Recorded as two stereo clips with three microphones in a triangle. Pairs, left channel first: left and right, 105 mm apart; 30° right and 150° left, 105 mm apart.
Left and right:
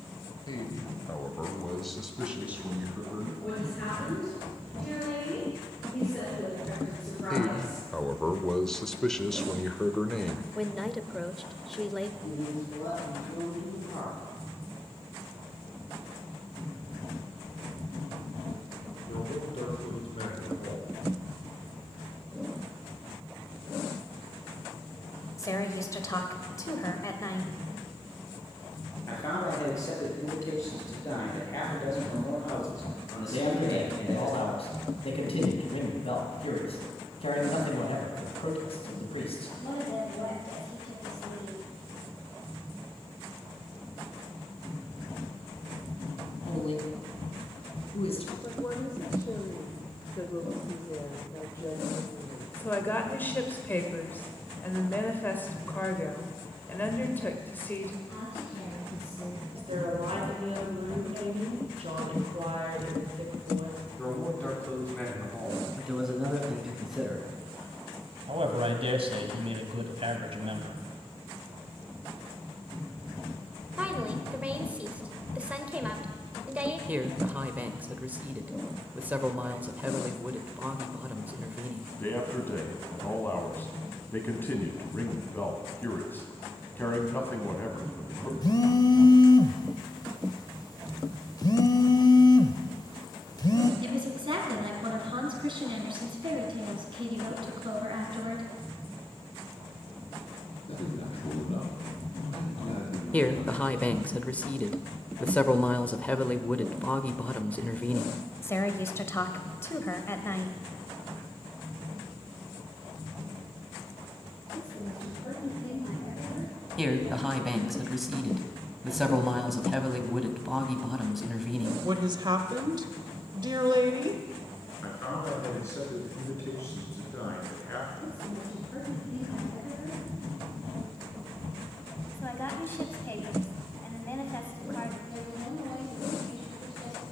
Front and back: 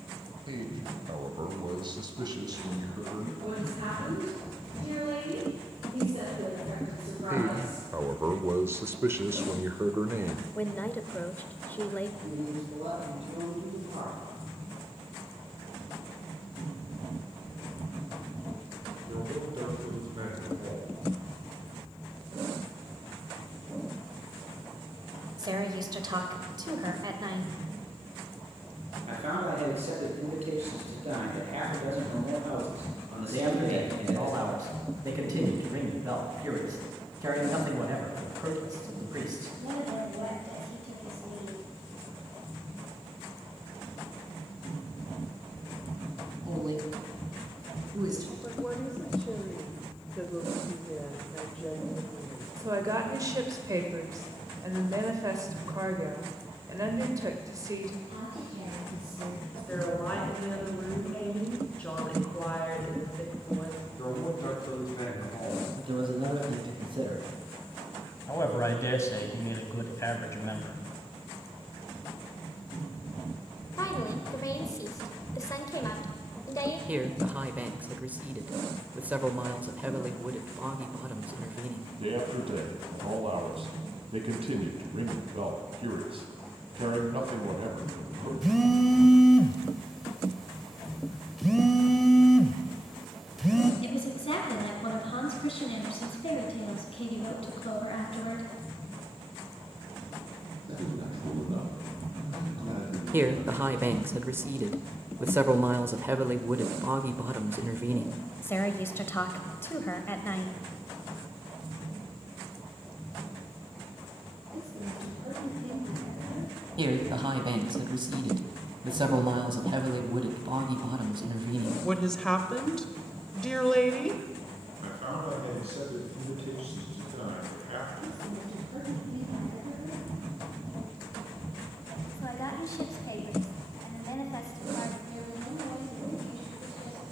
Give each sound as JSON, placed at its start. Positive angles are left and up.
{"t": 0.5, "sound": "a man speaking", "azimuth_deg": 125, "distance_m": 1.6}
{"t": 3.4, "sound": "a woman speaking", "azimuth_deg": 165, "distance_m": 7.5}
{"t": 7.3, "sound": "a man speaking", "azimuth_deg": 170, "distance_m": 0.9}
{"t": 10.6, "sound": "a woman speaking", "azimuth_deg": 5, "distance_m": 0.8}
{"t": 12.2, "sound": "a man speaking", "azimuth_deg": 155, "distance_m": 6.5}
{"t": 19.1, "sound": "a man speaking", "azimuth_deg": 110, "distance_m": 5.5}
{"t": 25.4, "sound": "a woman speaking", "azimuth_deg": 135, "distance_m": 1.7}
{"t": 29.1, "sound": "a man speaking", "azimuth_deg": 150, "distance_m": 6.0}
{"t": 33.3, "sound": "a man speaking", "azimuth_deg": 100, "distance_m": 3.5}
{"t": 39.6, "sound": "a woman speaking", "azimuth_deg": 145, "distance_m": 8.5}
{"t": 46.5, "sound": "a woman speaking", "azimuth_deg": 100, "distance_m": 3.5}
{"t": 48.4, "sound": "a woman speaking", "azimuth_deg": 50, "distance_m": 1.5}
{"t": 52.6, "sound": "a woman speaking", "azimuth_deg": 145, "distance_m": 1.6}
{"t": 58.1, "sound": "a woman speaking", "azimuth_deg": 155, "distance_m": 4.5}
{"t": 59.5, "sound": "a woman speaking", "azimuth_deg": -105, "distance_m": 5.0}
{"t": 64.0, "sound": "a man speaking", "azimuth_deg": 10, "distance_m": 3.0}
{"t": 65.8, "sound": "a man speaking", "azimuth_deg": -175, "distance_m": 3.0}
{"t": 68.3, "sound": "a man speaking", "azimuth_deg": -90, "distance_m": 2.0}
{"t": 73.8, "sound": "a woman speaking", "azimuth_deg": -20, "distance_m": 1.6}
{"t": 76.9, "sound": "a man speaking", "azimuth_deg": -150, "distance_m": 1.2}
{"t": 82.0, "sound": "a man speaking", "azimuth_deg": 160, "distance_m": 2.5}
{"t": 88.4, "sound": "a phone buzzing", "azimuth_deg": 60, "distance_m": 1.0}
{"t": 93.8, "sound": "a woman speaking", "azimuth_deg": -50, "distance_m": 3.5}
{"t": 100.7, "sound": "a man speaking", "azimuth_deg": 115, "distance_m": 5.0}
{"t": 103.1, "sound": "a man speaking", "azimuth_deg": 140, "distance_m": 0.8}
{"t": 108.4, "sound": "a woman speaking", "azimuth_deg": 30, "distance_m": 1.3}
{"t": 114.5, "sound": "a woman speaking", "azimuth_deg": 140, "distance_m": 9.5}
{"t": 116.8, "sound": "a man speaking", "azimuth_deg": 180, "distance_m": 1.8}
{"t": 121.8, "sound": "a woman speaking", "azimuth_deg": -115, "distance_m": 1.1}
{"t": 124.8, "sound": "a man speaking", "azimuth_deg": 155, "distance_m": 5.5}
{"t": 128.0, "sound": "a woman speaking", "azimuth_deg": 165, "distance_m": 4.0}
{"t": 132.1, "sound": "a woman speaking", "azimuth_deg": 25, "distance_m": 1.9}
{"t": 135.1, "sound": "a woman speaking", "azimuth_deg": 145, "distance_m": 8.0}